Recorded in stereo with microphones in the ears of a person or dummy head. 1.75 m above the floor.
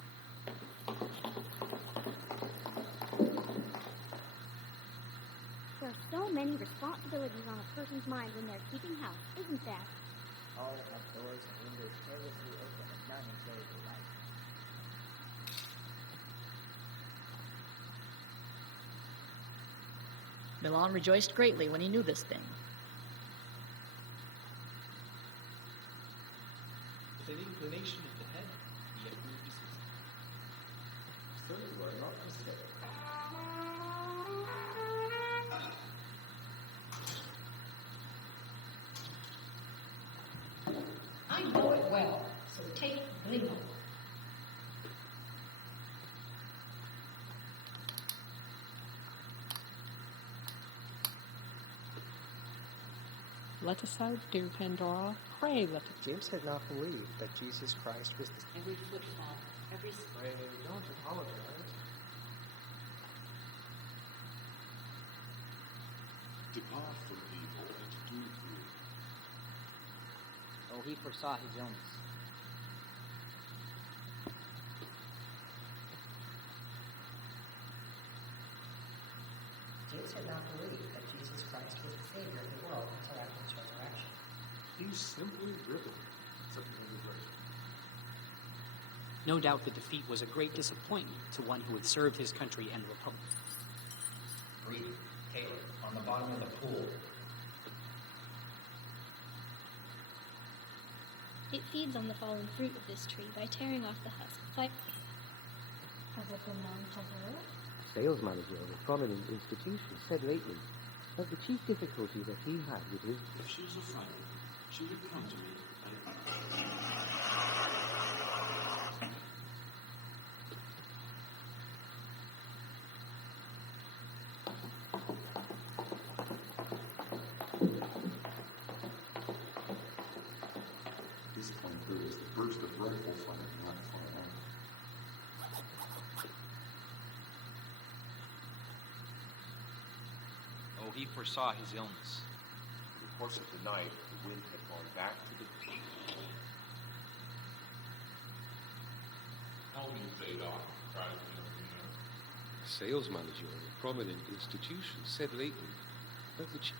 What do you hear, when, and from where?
0.5 s running footsteps: 5° right (ahead or behind), 2.5 m; by 4.2 s 25° left (ahead or behind), 7 m
5.8 s a woman speaking: 5° left (ahead or behind), 0.8 m
10.6 s a man speaking: 20° right (ahead or behind), 2 m
15.5 s a camera shutter: 50° left (ahead or behind), 9 m
20.6 s a man speaking: 60° right (ahead or behind), 0.6 m
27.2 s a man speaking: 35° right (ahead or behind), 3.5 m
31.4 s a man speaking: 85° left, 3.5 m
32.8 s a trumpet: 10° left (ahead or behind), 3.5 m
35.5 s a microwave: 80° left, 9 m
41.3 s a woman speaking: 50° left (ahead or behind), 9.5 m
47.7 s crushing: 20° right (ahead or behind), 0.6 m
53.6 s a woman speaking: 40° left (ahead or behind), 0.5 m
56.0 s a man speaking: 20° right (ahead or behind), 1.1 m
58.5 s a woman speaking: 35° right (ahead or behind), 5.5 m
60.1 s a man speaking: 5° right (ahead or behind), 2.5 m
66.5 s a man speaking: 45° left (ahead or behind), 4 m
70.7 s a man speaking: 5° right (ahead or behind), 0.9 m
74.3 s tapping: 10° left (ahead or behind), 1.4 m
79.9 s a man speaking: 15° right (ahead or behind), 8.5 m
84.8 s a man speaking: 85° left, 2 m
89.2 s a man speaking: 75° left (ahead or behind), 1.1 m
93.3 s keys jangling: 40° left (ahead or behind), 0.9 m
94.6 s a man speaking: 45° left (ahead or behind), 9 m
101.5 s a woman speaking: 30° left (ahead or behind), 0.9 m
104.8 s a bicycle bell: 30° right (ahead or behind), 5 m
106.1 s a woman speaking: 5° right (ahead or behind), 2.5 m
107.8 s a man speaking: 25° left (ahead or behind), 0.5 m
113.3 s a man speaking: 75° left (ahead or behind), 5 m
116.1 s a toilet flushing: 20° left (ahead or behind), 3 m
119.0 s a thud: 10° left (ahead or behind), 3.5 m
124.5 s running footsteps: 20° left (ahead or behind), 3 m; by 131.1 s 5° left (ahead or behind), 7.5 m
131.3 s a man speaking: 90° left, 5 m
135.4 s a zipper: 55° right (ahead or behind), 0.8 m
140.8 s a man speaking: centre (ahead or behind), 1.0 m
142.9 s a man speaking: 20° left (ahead or behind), 2.5 m
145.6 s a drawer: 35° left (ahead or behind), 2.5 m
149.7 s a man speaking: 10° left (ahead or behind), 8.5 m
152.6 s a man speaking: centre (ahead or behind), 1.2 m